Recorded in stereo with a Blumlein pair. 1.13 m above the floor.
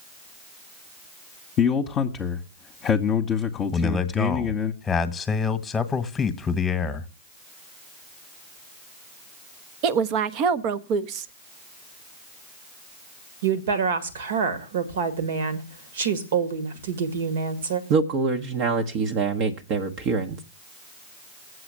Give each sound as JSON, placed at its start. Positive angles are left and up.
{"t": 1.6, "sound": "a man speaking", "azimuth_deg": 30, "distance_m": 1.1}
{"t": 3.7, "sound": "a man speaking", "azimuth_deg": 15, "distance_m": 1.4}
{"t": 9.8, "sound": "a woman speaking", "azimuth_deg": -40, "distance_m": 0.9}
{"t": 13.4, "sound": "a woman speaking", "azimuth_deg": -60, "distance_m": 1.8}
{"t": 17.9, "sound": "a woman speaking", "azimuth_deg": -40, "distance_m": 1.0}